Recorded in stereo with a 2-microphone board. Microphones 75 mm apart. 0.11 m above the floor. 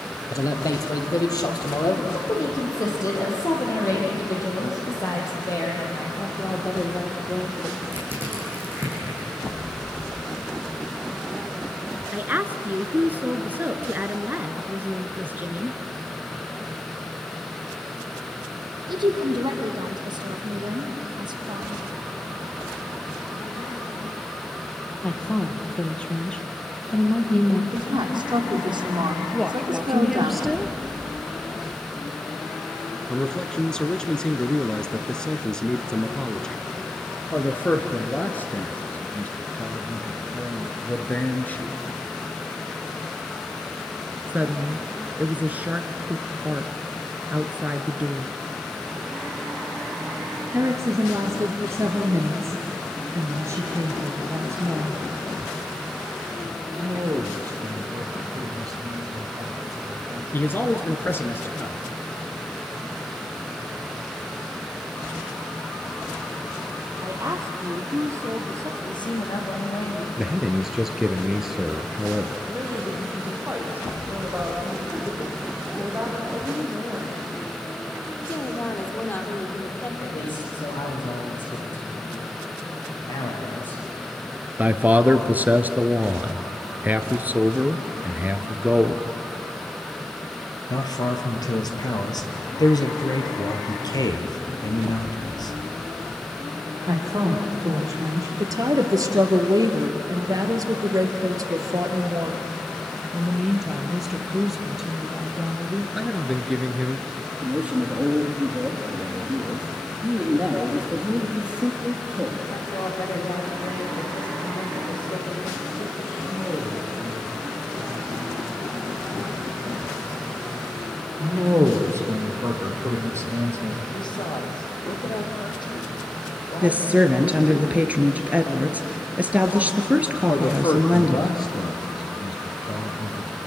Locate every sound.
0.3 s a man speaking: 45° left (ahead or behind), 3 m; by 2.1 s 55° left (ahead or behind), 3.5 m
2.0 s a woman speaking: 45° left (ahead or behind), 4 m
6.2 s a woman speaking: 20° left (ahead or behind), 2.5 m
7.9 s crushing: 25° right (ahead or behind), 6 m
12.1 s a woman speaking: 25° right (ahead or behind), 1.4 m
18.9 s a woman speaking: 70° right (ahead or behind), 4.5 m
25.0 s a woman speaking: 15° left (ahead or behind), 2.5 m
27.7 s a woman speaking: 75° right (ahead or behind), 5 m
29.3 s a woman speaking: centre (ahead or behind), 1.6 m
33.1 s a man speaking: 10° left (ahead or behind), 1.2 m
37.3 s a man speaking: 20° left (ahead or behind), 2.0 m
44.3 s a woman speaking: 20° right (ahead or behind), 1.1 m
50.5 s a woman speaking: 40° right (ahead or behind), 2 m
56.7 s a man speaking: 50° right (ahead or behind), 3.5 m
60.3 s a man speaking: 25° left (ahead or behind), 1.9 m
67.0 s a woman speaking: 40° right (ahead or behind), 3 m
68.8 s a woman speaking: 70° left (ahead or behind), 5 m
70.2 s a man speaking: 5° right (ahead or behind), 1.7 m
72.5 s a woman speaking: 25° right (ahead or behind), 4 m
78.3 s a woman speaking: 25° left (ahead or behind), 3.5 m
80.0 s a man speaking: 80° left, 9.5 m
84.6 s a man speaking: 20° right (ahead or behind), 1.3 m
90.7 s a man speaking: 55° left (ahead or behind), 3 m
96.9 s a woman speaking: 45° right (ahead or behind), 6 m
98.4 s a woman speaking: 50° right (ahead or behind), 2.5 m
103.1 s a woman speaking: 5° right (ahead or behind), 2.5 m
105.9 s a man speaking: 5° right (ahead or behind), 1.2 m
107.4 s a man speaking: 15° right (ahead or behind), 2.5 m
112.5 s a woman speaking: 70° left (ahead or behind), 7 m
116.1 s a man speaking: 15° left (ahead or behind), 8 m
121.2 s a man speaking: 35° right (ahead or behind), 4 m
123.9 s a woman speaking: 75° left (ahead or behind), 4.5 m
126.6 s a woman speaking: 20° right (ahead or behind), 2.0 m
130.3 s a man speaking: 60° left (ahead or behind), 3 m